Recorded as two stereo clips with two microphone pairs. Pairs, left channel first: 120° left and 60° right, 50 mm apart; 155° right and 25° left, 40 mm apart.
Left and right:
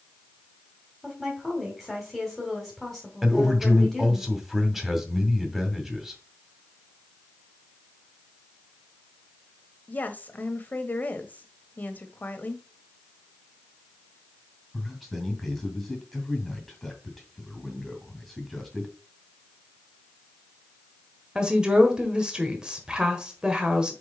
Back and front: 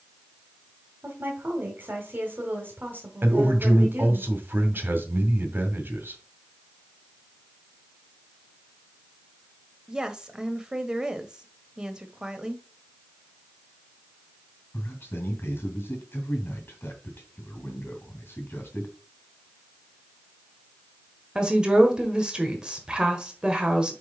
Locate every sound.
1.0 s a woman speaking: 30° left, 1.9 m
3.2 s a man speaking: 20° left, 2 m
9.9 s a woman speaking: 85° left, 1.2 m
14.7 s a man speaking: 150° right, 2.5 m
21.4 s a woman speaking: 10° right, 1.4 m